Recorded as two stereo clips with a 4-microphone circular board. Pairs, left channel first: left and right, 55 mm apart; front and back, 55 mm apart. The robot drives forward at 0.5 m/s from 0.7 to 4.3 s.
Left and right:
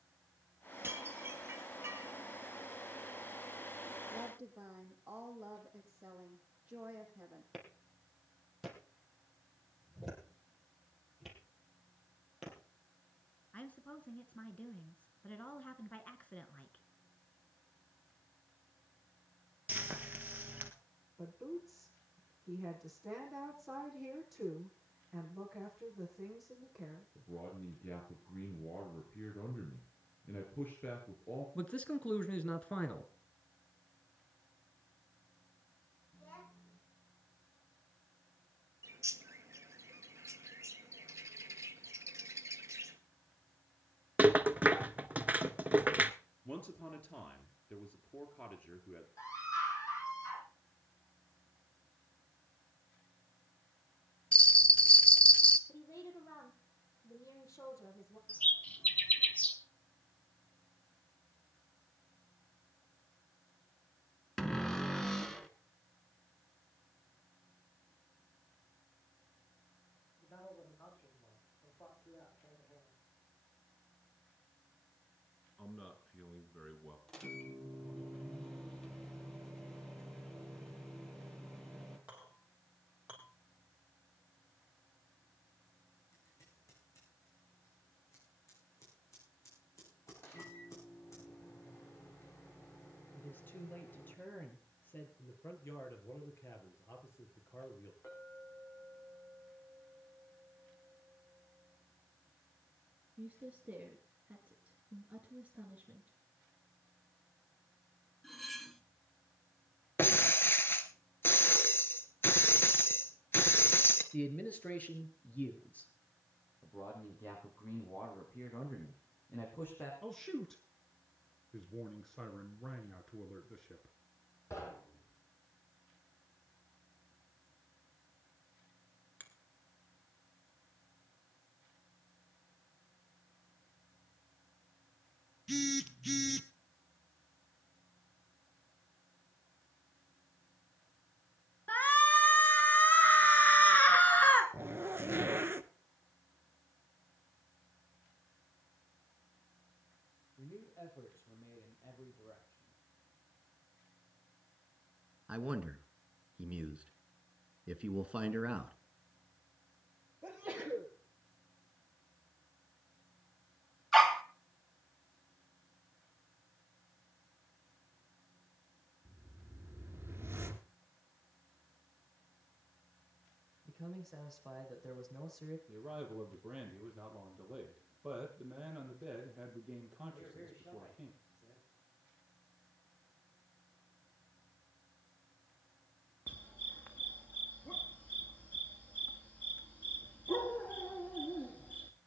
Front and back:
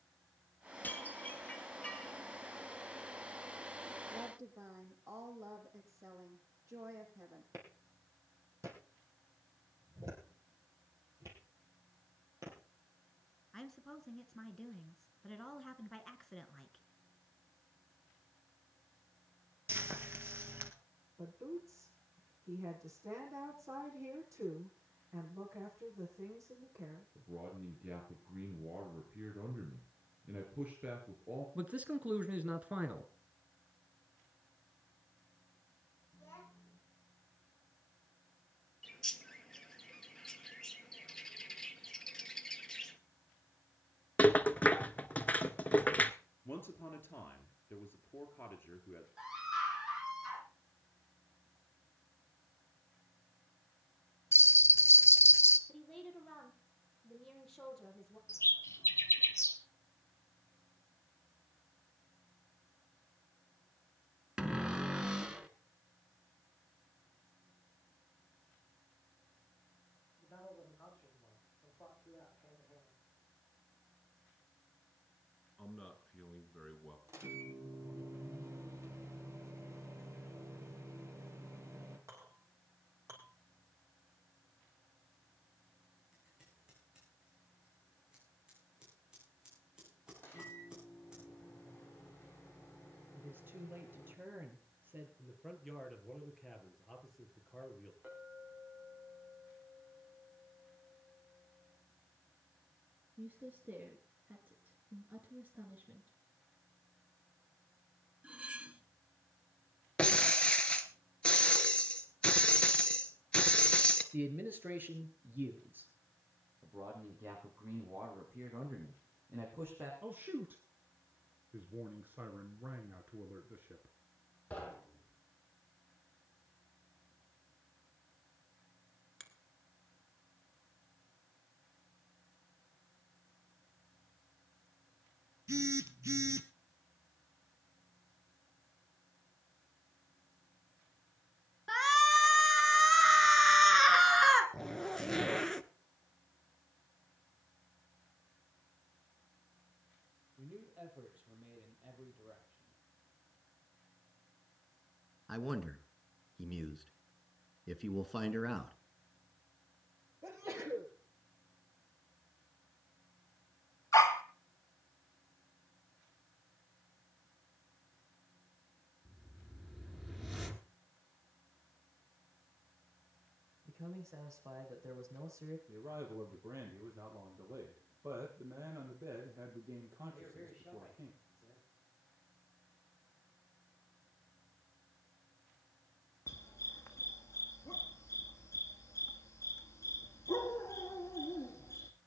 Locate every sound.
0.8 s dishes clattering: 50° right, 2 m; by 2.1 s 70° right, 1.7 m
4.1 s a woman speaking: 150° right, 4.5 m; by 7.4 s 155° right, 4.5 m
7.5 s a clap: 175° right, 3.5 m
13.5 s a woman speaking: 75° left, 1.3 m
19.7 s frying: 145° right, 1.6 m
21.2 s a woman speaking: straight behind, 5 m
27.1 s a man speaking: 130° left, 2.5 m
31.6 s a man speaking: 135° left, 1.4 m
36.1 s a child speaking: 35° left, 5.5 m
38.8 s a bird: 80° right, 0.7 m
44.2 s a rattle: 45° right, 0.7 m
46.5 s a man speaking: 35° left, 2 m
49.2 s a scream: 100° left, 6.5 m
54.3 s a bell: 25° left, 0.7 m
55.7 s a woman speaking: 80° left, 4 m
58.3 s a bird: 25° left, 1.1 m
64.4 s a cupboard door: 145° left, 1.1 m
70.2 s a man speaking: 60° left, 8 m
75.6 s a man speaking: 75° left, 1.7 m
77.1 s a microwave: 170° left, 3 m
82.1 s a clink: 155° right, 4 m
86.1 s scissors: 105° left, 6.5 m
90.2 s a microwave: 50° left, 5.5 m
93.1 s a woman speaking: 140° left, 3 m
95.2 s a man speaking: 90° left, 3 m
98.0 s a clink: 125° left, 6 m
103.2 s a woman speaking: 145° right, 2 m
108.2 s cutlery clinking: 170° left, 0.8 m
110.0 s breaking glass: 65° left, 1.1 m
114.1 s a man speaking: 140° left, 2.5 m
116.6 s a man speaking: 140° left, 5 m
120.0 s a man speaking: 165° left, 1.3 m
124.5 s knocking: 65° left, 3 m
129.2 s a finger snap: 75° left, 1.5 m
135.5 s a phone buzzing: straight behind, 0.8 m
141.7 s a shout: 90° left, 1.7 m
144.5 s a zipper: 75° right, 0.5 m
150.4 s a man speaking: 120° left, 3.5 m
155.3 s a man speaking: 85° right, 1.1 m
160.2 s a sneeze: 155° right, 4 m
163.9 s a dog barking: 5° left, 1.0 m
169.1 s a whoosh: 100° right, 1.5 m
173.7 s a man speaking: 175° left, 5 m
175.7 s a man speaking: 165° right, 3.5 m
180.1 s a man speaking: 95° left, 10 m
186.3 s a dog barking: 30° left, 1.6 m